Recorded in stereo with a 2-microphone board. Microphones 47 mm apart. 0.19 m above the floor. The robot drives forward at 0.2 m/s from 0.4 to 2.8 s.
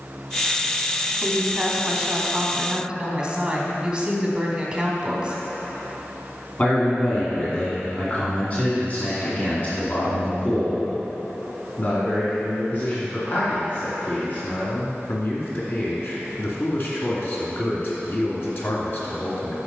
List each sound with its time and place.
1.2 s a woman speaking: 20° right (ahead or behind), 1.3 m; by 5.4 s 15° right (ahead or behind), 1.4 m
6.6 s a man speaking: 35° left (ahead or behind), 2 m
11.8 s a man speaking: 40° left (ahead or behind), 2.5 m
15.1 s a man speaking: 50° left (ahead or behind), 2.5 m